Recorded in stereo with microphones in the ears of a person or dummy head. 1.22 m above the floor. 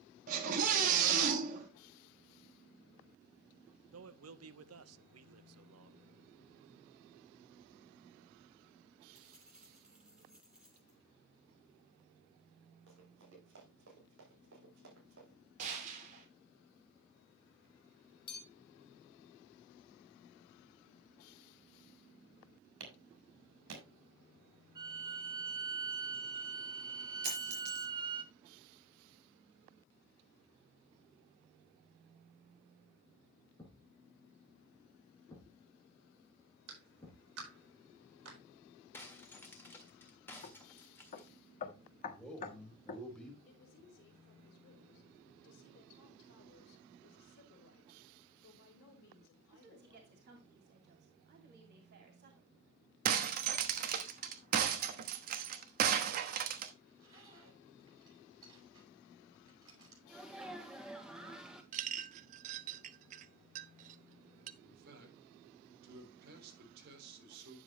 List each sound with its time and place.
0.3 s a scream: 50° right (ahead or behind), 1.9 m
3.9 s a man speaking: 75° right (ahead or behind), 0.8 m
9.2 s keys jangling: 5° right (ahead or behind), 1.6 m
12.9 s running footsteps: 70° right (ahead or behind), 6.5 m; by 15.4 s 55° right (ahead or behind), 6 m
15.6 s a gunshot: 45° right (ahead or behind), 2.5 m
18.3 s a bell: 25° left (ahead or behind), 1.7 m
22.8 s a clap: 80° right, 4 m
24.8 s a violin: 20° right (ahead or behind), 0.5 m
27.2 s a dropped coin: 40° right (ahead or behind), 4 m
33.6 s a thud: 15° left (ahead or behind), 2.5 m
36.7 s a clap: 65° right (ahead or behind), 4.5 m
38.9 s breaking glass: 15° left (ahead or behind), 1.6 m
40.4 s knocking: 45° left (ahead or behind), 1.4 m
42.1 s a man speaking: 5° left (ahead or behind), 2.5 m
43.5 s a woman speaking: 50° left (ahead or behind), 3.5 m
49.5 s a woman speaking: 60° right (ahead or behind), 2.5 m
53.0 s breaking glass: 50° right (ahead or behind), 1.0 m
56.9 s a zipper: 20° right (ahead or behind), 9 m
60.1 s a sneeze: 5° right (ahead or behind), 1.6 m
61.7 s a clink: 45° right (ahead or behind), 0.6 m
64.6 s a man speaking: 55° right (ahead or behind), 3.5 m